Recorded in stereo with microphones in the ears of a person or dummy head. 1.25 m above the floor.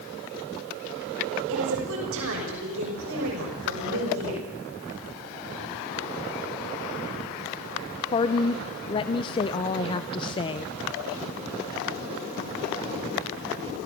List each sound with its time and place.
1.5 s a woman speaking: 70° right (ahead or behind), 7 m
8.1 s a woman speaking: 25° left (ahead or behind), 0.8 m